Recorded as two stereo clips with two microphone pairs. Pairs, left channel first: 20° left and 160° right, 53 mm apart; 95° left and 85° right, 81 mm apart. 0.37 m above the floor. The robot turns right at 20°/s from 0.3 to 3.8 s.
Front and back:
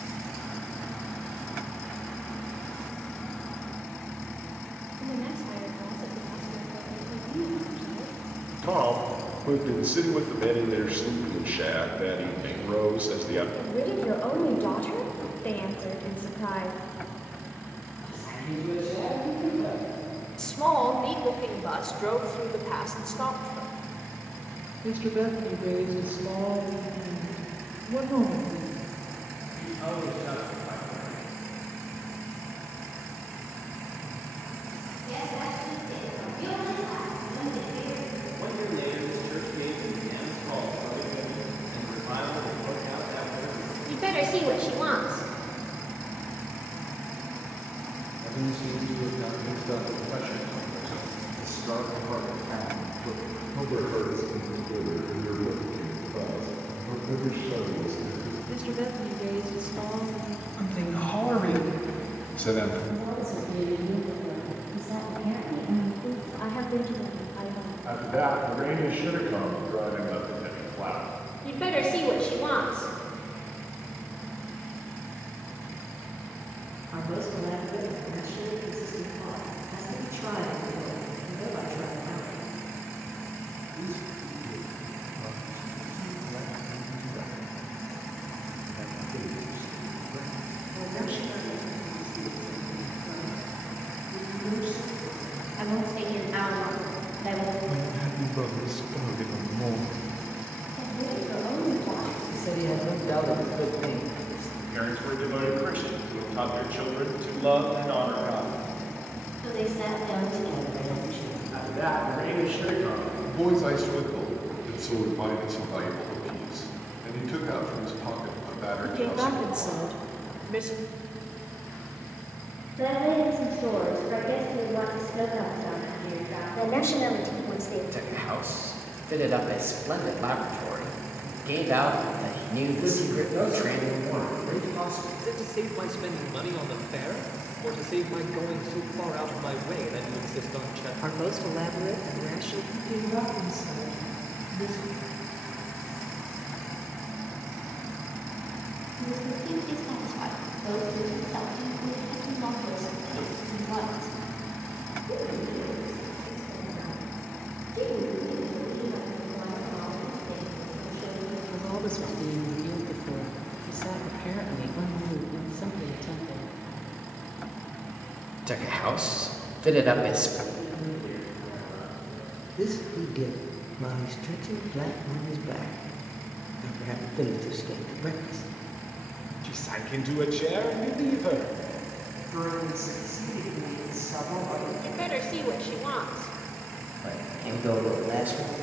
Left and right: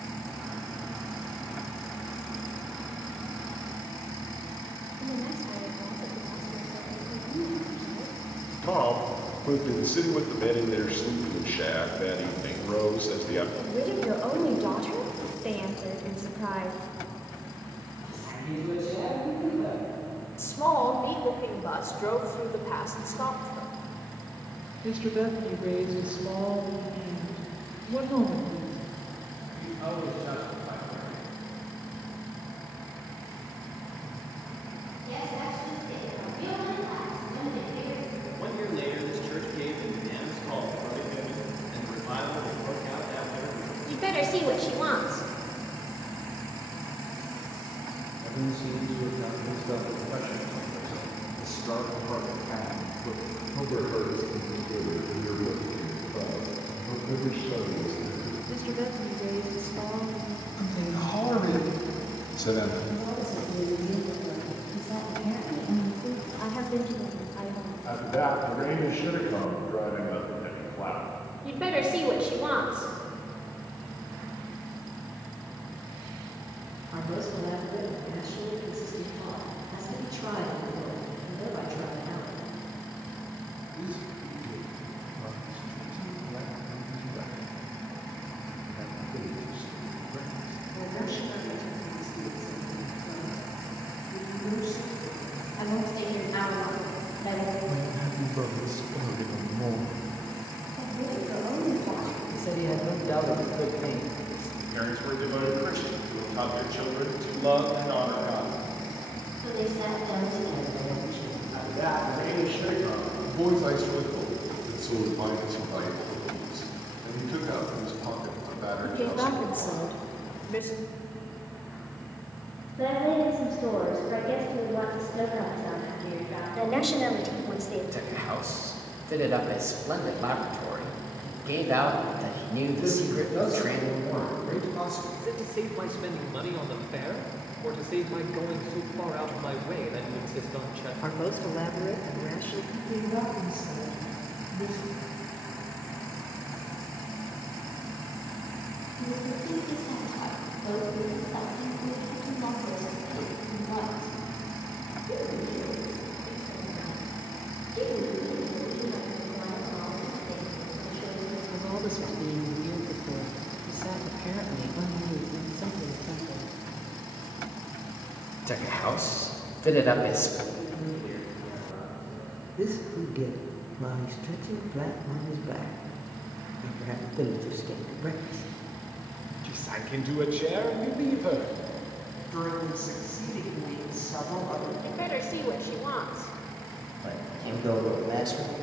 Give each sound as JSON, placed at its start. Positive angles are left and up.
{"t": 5.0, "sound": "a woman speaking", "azimuth_deg": -100, "distance_m": 1.1}
{"t": 8.6, "sound": "a man speaking", "azimuth_deg": 160, "distance_m": 1.1}
{"t": 13.6, "sound": "a woman speaking", "azimuth_deg": -10, "distance_m": 1.3}
{"t": 18.0, "sound": "a man speaking", "azimuth_deg": -35, "distance_m": 3.0}
{"t": 20.4, "sound": "a woman speaking", "azimuth_deg": 85, "distance_m": 1.0}
{"t": 24.8, "sound": "a woman speaking", "azimuth_deg": -145, "distance_m": 1.0}
{"t": 29.6, "sound": "a woman speaking", "azimuth_deg": -80, "distance_m": 1.9}
{"t": 35.0, "sound": "a woman speaking", "azimuth_deg": -80, "distance_m": 5.0}
{"t": 38.4, "sound": "a man speaking", "azimuth_deg": -165, "distance_m": 3.0}
{"t": 43.9, "sound": "a woman speaking", "azimuth_deg": 180, "distance_m": 1.1}
{"t": 48.2, "sound": "a man speaking", "azimuth_deg": -90, "distance_m": 1.6}
{"t": 51.4, "sound": "a man speaking", "azimuth_deg": 180, "distance_m": 2.5}
{"t": 53.5, "sound": "a man speaking", "azimuth_deg": 165, "distance_m": 2.0}
{"t": 58.5, "sound": "a woman speaking", "azimuth_deg": -115, "distance_m": 1.0}
{"t": 60.6, "sound": "a man speaking", "azimuth_deg": 80, "distance_m": 1.5}
{"t": 62.9, "sound": "a woman speaking", "azimuth_deg": -160, "distance_m": 1.8}
{"t": 66.0, "sound": "a woman speaking", "azimuth_deg": 25, "distance_m": 1.3}
{"t": 67.8, "sound": "a man speaking", "azimuth_deg": 150, "distance_m": 1.9}
{"t": 71.4, "sound": "a woman speaking", "azimuth_deg": -20, "distance_m": 1.3}
{"t": 76.9, "sound": "a man speaking", "azimuth_deg": -125, "distance_m": 3.5}
{"t": 83.8, "sound": "a man speaking", "azimuth_deg": -150, "distance_m": 1.6}
{"t": 90.7, "sound": "a woman speaking", "azimuth_deg": 145, "distance_m": 2.5}
{"t": 95.6, "sound": "a woman speaking", "azimuth_deg": 145, "distance_m": 2.5}
{"t": 97.7, "sound": "a man speaking", "azimuth_deg": -80, "distance_m": 1.1}
{"t": 100.8, "sound": "a woman speaking", "azimuth_deg": -40, "distance_m": 2.5}
{"t": 102.3, "sound": "a man speaking", "azimuth_deg": 45, "distance_m": 1.2}
{"t": 104.6, "sound": "a man speaking", "azimuth_deg": -105, "distance_m": 2.0}
{"t": 109.4, "sound": "a woman speaking", "azimuth_deg": -50, "distance_m": 4.0}
{"t": 111.5, "sound": "a man speaking", "azimuth_deg": -85, "distance_m": 3.5}
{"t": 113.3, "sound": "a man speaking", "azimuth_deg": -75, "distance_m": 2.5}
{"t": 118.8, "sound": "a woman speaking", "azimuth_deg": 145, "distance_m": 1.2}
{"t": 122.8, "sound": "a woman speaking", "azimuth_deg": -125, "distance_m": 5.0}
{"t": 126.5, "sound": "a woman speaking", "azimuth_deg": 5, "distance_m": 1.5}
{"t": 127.9, "sound": "a man speaking", "azimuth_deg": -130, "distance_m": 1.5}
{"t": 132.8, "sound": "a man speaking", "azimuth_deg": 180, "distance_m": 2.0}
{"t": 135.2, "sound": "a man speaking", "azimuth_deg": -110, "distance_m": 0.8}
{"t": 141.0, "sound": "a man speaking", "azimuth_deg": 140, "distance_m": 0.9}
{"t": 142.7, "sound": "a woman speaking", "azimuth_deg": -70, "distance_m": 4.5}
{"t": 149.0, "sound": "a woman speaking", "azimuth_deg": 110, "distance_m": 2.5}
{"t": 155.1, "sound": "a woman speaking", "azimuth_deg": -150, "distance_m": 5.0}
{"t": 161.5, "sound": "a woman speaking", "azimuth_deg": -25, "distance_m": 1.2}
{"t": 168.5, "sound": "a man speaking", "azimuth_deg": 140, "distance_m": 1.1}
{"t": 170.4, "sound": "a man speaking", "azimuth_deg": -145, "distance_m": 5.0}
{"t": 172.6, "sound": "a man speaking", "azimuth_deg": -55, "distance_m": 0.9}
{"t": 179.4, "sound": "a man speaking", "azimuth_deg": -35, "distance_m": 1.1}
{"t": 182.3, "sound": "a woman speaking", "azimuth_deg": 170, "distance_m": 2.5}
{"t": 184.8, "sound": "a woman speaking", "azimuth_deg": 75, "distance_m": 1.0}
{"t": 187.0, "sound": "a man speaking", "azimuth_deg": -105, "distance_m": 2.5}